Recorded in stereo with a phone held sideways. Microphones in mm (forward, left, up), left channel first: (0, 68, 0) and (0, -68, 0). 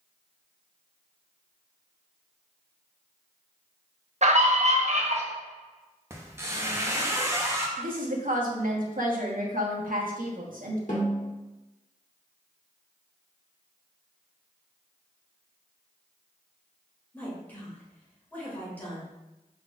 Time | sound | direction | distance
4.2 | a scream | 55° right (ahead or behind) | 0.9 m
6.1 | a squeak | 20° right (ahead or behind) | 0.7 m
7.8 | a woman speaking | 85° right | 1.1 m
10.9 | a snare drum | 70° left (ahead or behind) | 2.0 m
17.1 | a woman speaking | 15° left (ahead or behind) | 2.5 m